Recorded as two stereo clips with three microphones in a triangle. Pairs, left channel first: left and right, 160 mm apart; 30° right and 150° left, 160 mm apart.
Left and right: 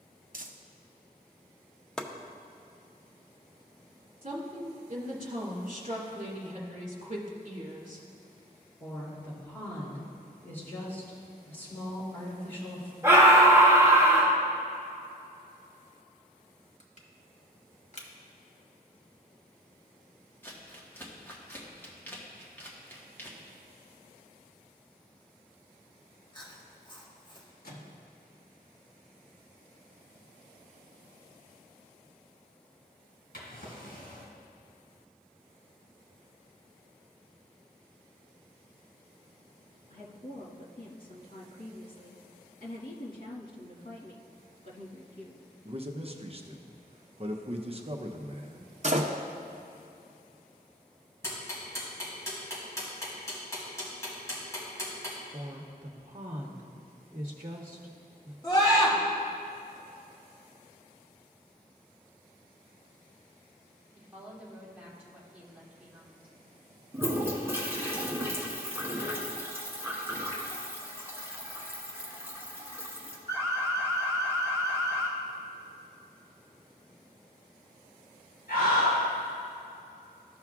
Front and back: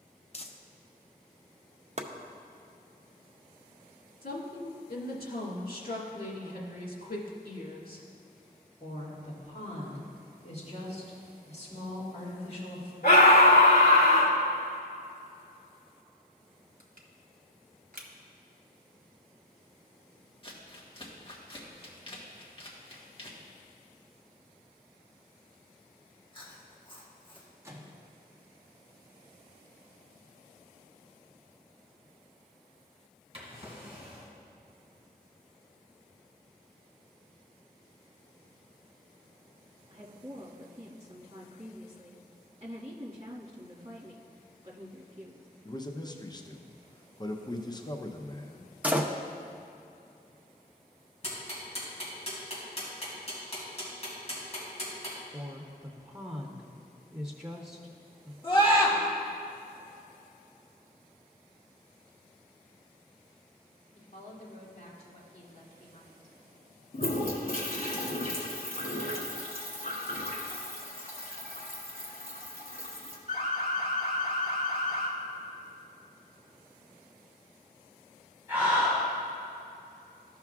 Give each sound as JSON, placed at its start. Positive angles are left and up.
{"t": 0.3, "sound": "crumpling", "azimuth_deg": -75, "distance_m": 0.6}
{"t": 2.0, "sound": "chopping", "azimuth_deg": 175, "distance_m": 0.7}
{"t": 4.2, "sound": "a woman speaking", "azimuth_deg": -50, "distance_m": 1.8}
{"t": 8.8, "sound": "a woman speaking", "azimuth_deg": 10, "distance_m": 3.0}
{"t": 13.0, "sound": "a scream", "azimuth_deg": -15, "distance_m": 2.0}
{"t": 16.8, "sound": "crushing", "azimuth_deg": 125, "distance_m": 1.1}
{"t": 20.4, "sound": "crumpling", "azimuth_deg": 15, "distance_m": 1.3}
{"t": 26.3, "sound": "chewing", "azimuth_deg": 25, "distance_m": 1.2}
{"t": 27.6, "sound": "a microwave", "azimuth_deg": 80, "distance_m": 1.1}
{"t": 33.3, "sound": "a drawer", "azimuth_deg": 95, "distance_m": 2.0}
{"t": 39.9, "sound": "a woman speaking", "azimuth_deg": 100, "distance_m": 1.7}
{"t": 45.6, "sound": "a man speaking", "azimuth_deg": -75, "distance_m": 0.7}
{"t": 48.8, "sound": "a door slam", "azimuth_deg": -130, "distance_m": 0.6}
{"t": 51.2, "sound": "ticking", "azimuth_deg": 20, "distance_m": 3.0}
{"t": 55.3, "sound": "a woman speaking", "azimuth_deg": -135, "distance_m": 0.8}
{"t": 58.4, "sound": "a scream", "azimuth_deg": 25, "distance_m": 2.0}
{"t": 64.0, "sound": "a woman speaking", "azimuth_deg": -5, "distance_m": 2.5}
{"t": 66.9, "sound": "a toilet flushing", "azimuth_deg": -15, "distance_m": 1.6}
{"t": 73.3, "sound": "an alarm", "azimuth_deg": -25, "distance_m": 1.5}
{"t": 78.5, "sound": "a scream", "azimuth_deg": 75, "distance_m": 2.5}